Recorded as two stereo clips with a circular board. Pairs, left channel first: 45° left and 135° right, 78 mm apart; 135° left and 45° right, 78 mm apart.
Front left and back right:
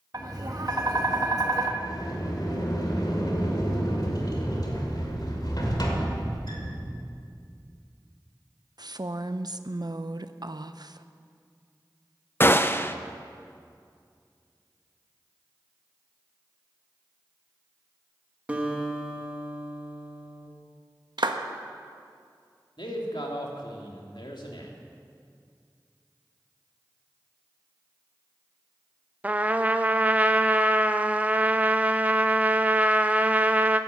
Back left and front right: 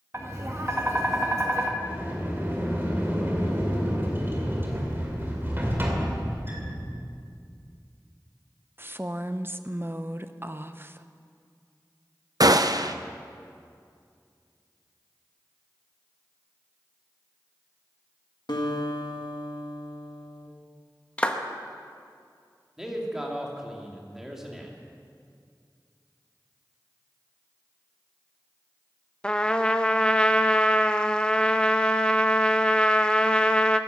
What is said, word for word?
Forms mode off. They've got off clean, and there's an end.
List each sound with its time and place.
0.1 s tapping: 100° right, 1.7 m
1.8 s a sliding door: 15° left, 2.5 m
8.8 s a woman speaking: 105° right, 0.6 m
12.4 s a gunshot: 15° right, 0.6 m
18.5 s a guitar: 150° left, 1.9 m
21.2 s a clap: 150° right, 1.0 m
22.8 s a man speaking: 40° left, 2.5 m
29.2 s a trumpet: 165° right, 0.6 m